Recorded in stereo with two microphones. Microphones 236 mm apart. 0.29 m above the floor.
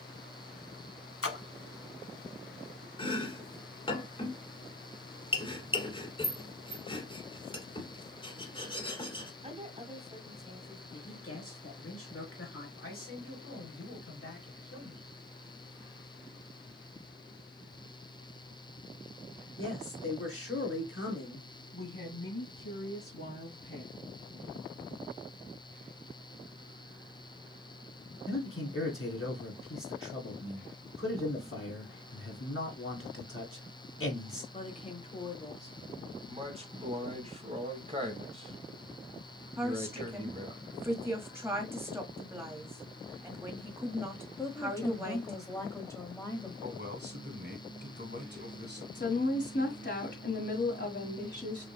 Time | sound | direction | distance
1.2 | a splash | 70° left (ahead or behind) | 0.8 m
3.0 | chopping | 20° left (ahead or behind) | 1.2 m
9.4 | a woman speaking | 25° right (ahead or behind) | 1.1 m
10.9 | a woman speaking | 75° left (ahead or behind) | 3.5 m
12.8 | a man speaking | 65° left (ahead or behind) | 3.5 m
19.6 | a woman speaking | 70° left (ahead or behind) | 2.5 m
21.7 | a woman speaking | 50° left (ahead or behind) | 2 m
28.3 | a man speaking | 70° left (ahead or behind) | 2.5 m
34.5 | a woman speaking | 30° left (ahead or behind) | 1.1 m
36.3 | a man speaking | 25° right (ahead or behind) | 1.6 m
39.6 | a woman speaking | 10° right (ahead or behind) | 1.3 m
44.4 | a woman speaking | 15° left (ahead or behind) | 1.4 m
46.6 | a man speaking | 45° right (ahead or behind) | 1.8 m
49.0 | a woman speaking | 50° left (ahead or behind) | 1.5 m